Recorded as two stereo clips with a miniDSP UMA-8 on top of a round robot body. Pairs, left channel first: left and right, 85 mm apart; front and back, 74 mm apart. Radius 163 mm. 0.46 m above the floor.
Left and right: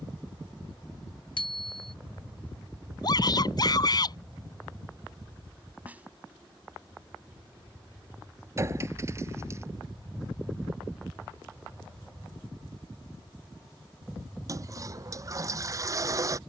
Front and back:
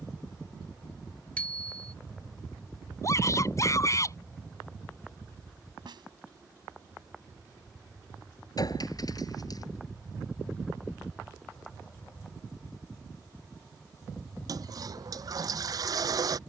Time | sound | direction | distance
1.4 | a bicycle bell | 75° left | ?
3.0 | a shout | 50° left | ?
5.9 | a snare drum | 160° right | ?
8.6 | a clink | 30° right | ?
14.5 | a toilet flushing | 140° right | ?